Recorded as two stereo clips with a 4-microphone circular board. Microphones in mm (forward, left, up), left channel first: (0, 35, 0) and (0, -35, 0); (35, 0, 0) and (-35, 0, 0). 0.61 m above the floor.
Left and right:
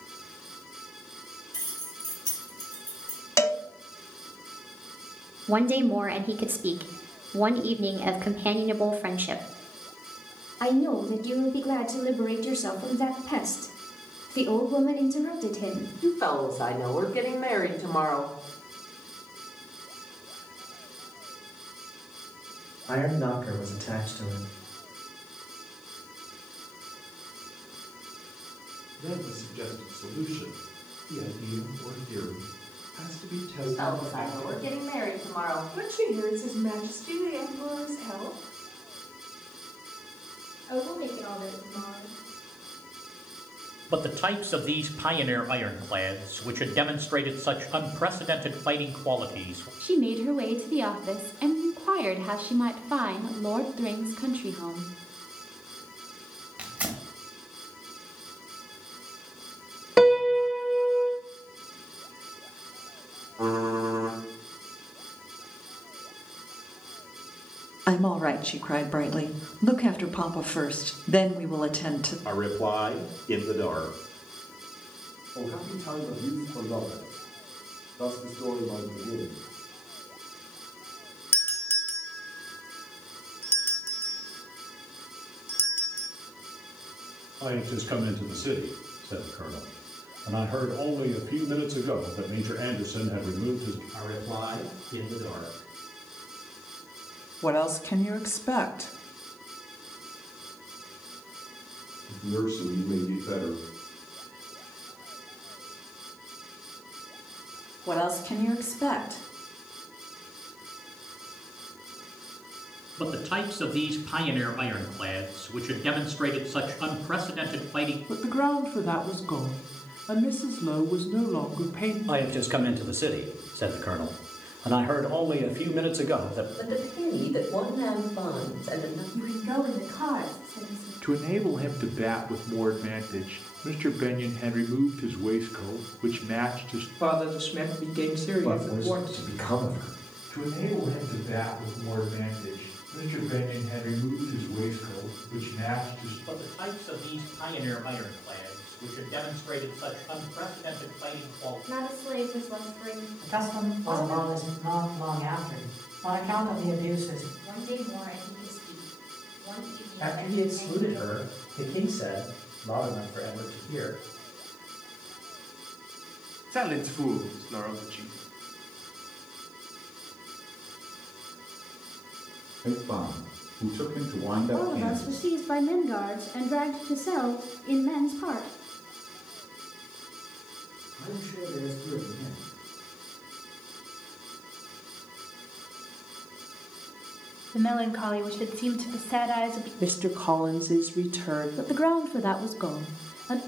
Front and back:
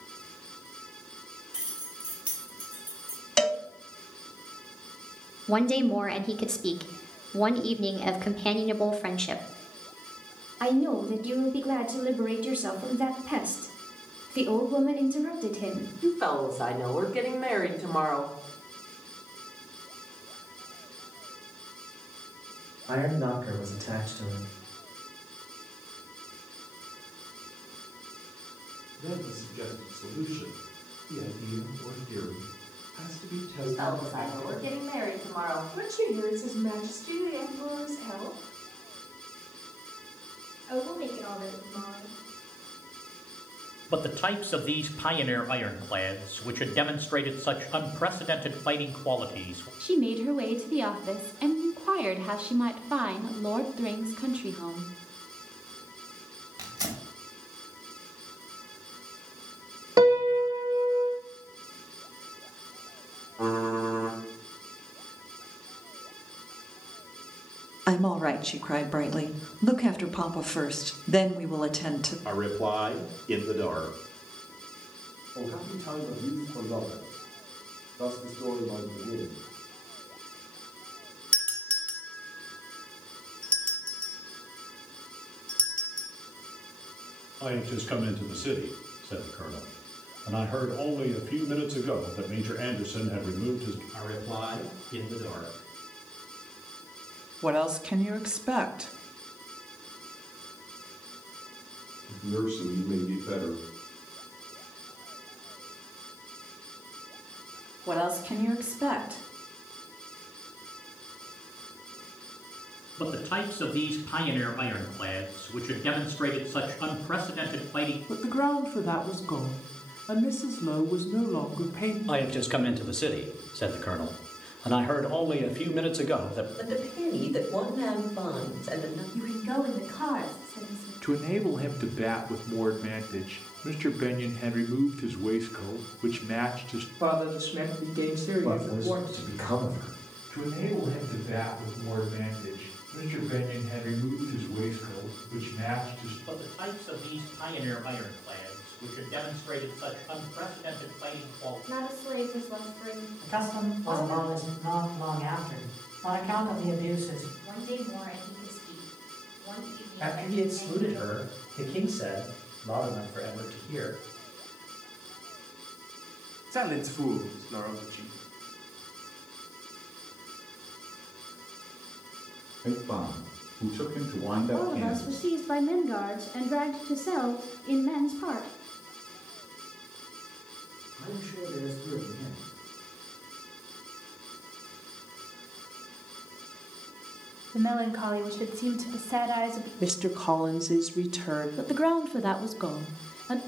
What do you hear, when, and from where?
1.5 s keys jangling: 100° left, 2.5 m; by 3.2 s 125° left, 2 m
3.4 s a cowbell: 75° left, 0.6 m
5.5 s a woman speaking: 70° right, 0.7 m
10.6 s a woman speaking: 115° left, 1.2 m
16.0 s a woman speaking: 100° left, 1.7 m
22.9 s a man speaking: 140° left, 3 m
29.0 s a man speaking: 135° right, 2.5 m
33.6 s a woman speaking: 135° left, 3 m
35.7 s a woman speaking: 150° right, 2 m
40.7 s a woman speaking: 80° left, 5 m
43.9 s a man speaking: 50° right, 0.7 m
49.8 s a woman speaking: 130° right, 0.8 m
56.6 s tearing paper: 160° right, 1.5 m
60.0 s a piano: straight behind, 0.6 m
63.4 s typing on a keyboard: 125° right, 4 m
67.9 s a woman speaking: 70° left, 0.7 m
72.2 s a man speaking: 105° left, 1.3 m
75.3 s a man speaking: 140° left, 3 m
81.3 s a doorbell: 60° left, 1.6 m
87.4 s a man speaking: 105° right, 2.5 m
93.9 s a man speaking: 100° right, 4 m
97.4 s a woman speaking: 110° left, 0.7 m
102.1 s a man speaking: 100° left, 4 m
107.9 s a woman speaking: 120° left, 1.5 m
113.0 s a man speaking: 10° right, 1.2 m
118.1 s a woman speaking: 35° left, 1.0 m
122.1 s a man speaking: 75° right, 1.0 m
126.6 s a woman speaking: 90° left, 3 m
129.1 s a woman speaking: 100° right, 2.5 m
131.0 s a man speaking: 90° right, 0.7 m
137.0 s a woman speaking: 175° left, 1.8 m
138.4 s a man speaking: 145° left, 3 m
140.3 s a man speaking: 110° left, 3.5 m
146.2 s a man speaking: 125° left, 3.5 m
151.7 s a woman speaking: 145° right, 2.5 m
153.2 s a man speaking: 130° right, 4.5 m
157.4 s a woman speaking: 130° right, 4 m
160.0 s a man speaking: 95° left, 4.5 m
166.5 s a man speaking: 160° right, 1.0 m
172.6 s a man speaking: 105° right, 1.8 m
174.5 s a woman speaking: 60° left, 0.7 m
181.0 s a man speaking: 105° left, 5 m
187.5 s a woman speaking: 155° left, 1.0 m
189.8 s a woman speaking: 105° right, 0.6 m
191.6 s a woman speaking: 90° left, 0.6 m